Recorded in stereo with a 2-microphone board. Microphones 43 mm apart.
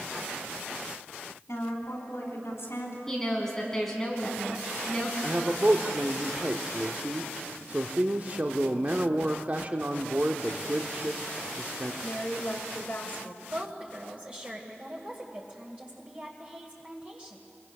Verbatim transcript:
Our poor boy could not stand. He knows that there's no weapon, no... I have a boat named in tight, Macy. So things shall go man-o'-war fashion on board the good ship Dispenser. Mary left the basket. Both the girls assured her that it was a good time just to be at the Hayes plantation.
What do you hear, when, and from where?
1.5 s a woman speaking: 70° left (ahead or behind), 4.5 m; by 3.0 s 60° left (ahead or behind), 5 m
3.1 s a woman speaking: 10° left (ahead or behind), 4 m
5.2 s a man speaking: 40° right (ahead or behind), 0.9 m
12.0 s a woman speaking: 40° left (ahead or behind), 2 m
13.5 s a woman speaking: 30° right (ahead or behind), 2.0 m